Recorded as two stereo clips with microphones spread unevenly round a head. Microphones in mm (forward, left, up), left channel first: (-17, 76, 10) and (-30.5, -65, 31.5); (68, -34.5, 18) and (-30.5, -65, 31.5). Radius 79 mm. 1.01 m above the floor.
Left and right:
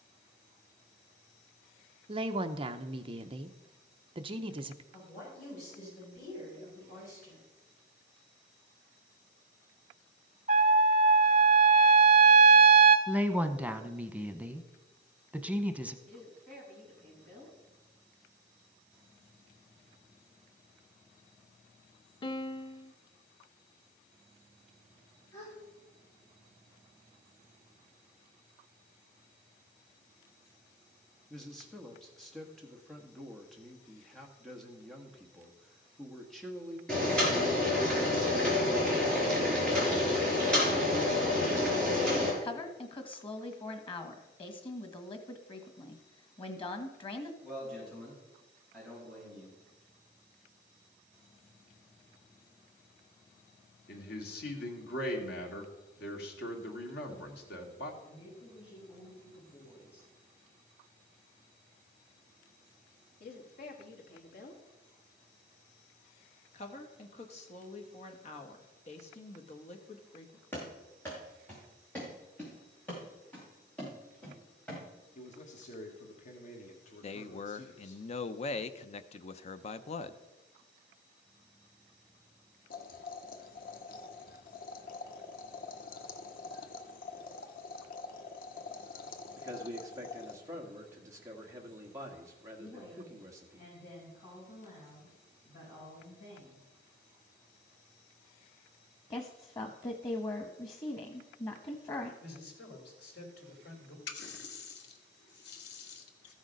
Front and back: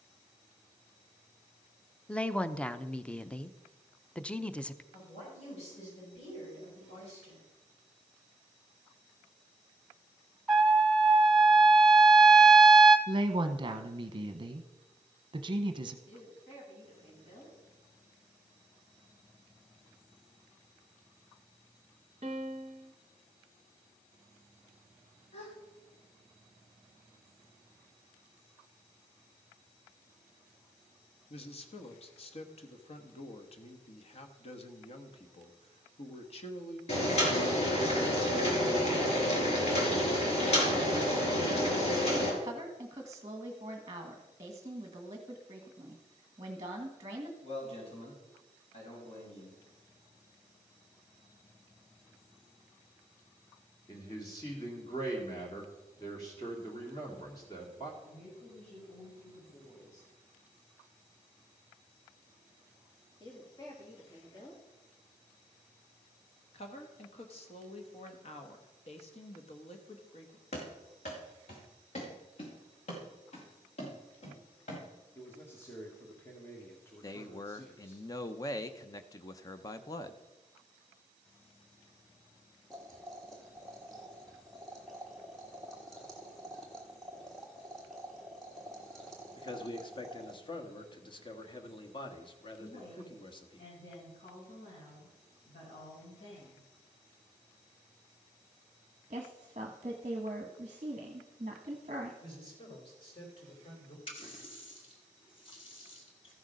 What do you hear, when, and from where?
2.1 s a woman speaking: 50° right, 0.6 m
4.9 s a woman speaking: 50° left, 6 m
10.5 s a trumpet: 80° right, 1.1 m
13.1 s a woman speaking: straight behind, 0.9 m
16.1 s a woman speaking: 10° left, 7 m
22.2 s a piano: 145° left, 0.6 m
25.3 s a gasp: 15° left, 3 m
31.3 s a man speaking: straight ahead, 1.4 m
36.9 s boiling: straight ahead, 4 m
42.4 s a woman speaking: 130° left, 1.7 m
47.4 s a man speaking: 5° right, 5 m
53.9 s a man speaking: 80° left, 2 m
58.0 s a woman speaking: 35° left, 7 m
63.2 s a woman speaking: 75° left, 1.8 m
66.5 s a woman speaking: 45° left, 1.4 m
70.5 s running footsteps: 5° left, 3 m; by 74.8 s straight ahead, 7 m
75.2 s a man speaking: 80° left, 1.5 m
77.0 s a man speaking: 65° left, 0.6 m
82.7 s boiling: 105° left, 1.0 m
89.4 s a man speaking: 20° right, 1.4 m
92.6 s a woman speaking: 35° left, 5.5 m
99.1 s a woman speaking: 150° left, 1.0 m
102.2 s a man speaking: 70° left, 3 m
104.1 s a running tap: 70° left, 1.3 m